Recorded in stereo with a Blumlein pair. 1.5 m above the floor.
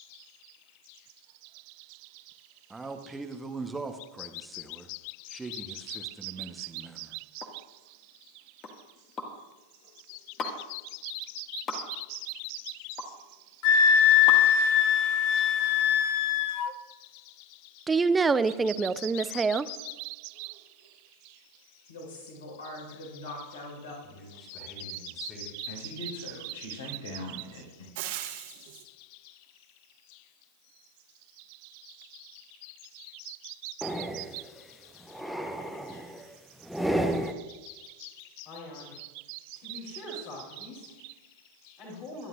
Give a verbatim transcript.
I'll pay the villains off, cried the sailor, shaking his fist in a menacing manner. Do you know anything of Milton, Miss Hale? No single arm could have knocked down Bell. Reached the Haven safe. As he did so, she sank down and Ion. To be sure, Socrates. And Homer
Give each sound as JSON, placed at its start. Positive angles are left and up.
{"t": 2.7, "sound": "a man speaking", "azimuth_deg": -10, "distance_m": 1.2}
{"t": 7.4, "sound": "a pop", "azimuth_deg": 30, "distance_m": 2.0}
{"t": 13.6, "sound": "a flute", "azimuth_deg": 45, "distance_m": 0.7}
{"t": 17.9, "sound": "a woman speaking", "azimuth_deg": -10, "distance_m": 0.6}
{"t": 21.9, "sound": "a woman speaking", "azimuth_deg": 65, "distance_m": 6.5}
{"t": 24.0, "sound": "a man speaking", "azimuth_deg": 30, "distance_m": 4.5}
{"t": 25.7, "sound": "a man speaking", "azimuth_deg": 65, "distance_m": 6.0}
{"t": 27.9, "sound": "frying", "azimuth_deg": -50, "distance_m": 1.8}
{"t": 33.8, "sound": "breathing", "azimuth_deg": 5, "distance_m": 1.0}
{"t": 38.5, "sound": "a man speaking", "azimuth_deg": 40, "distance_m": 3.5}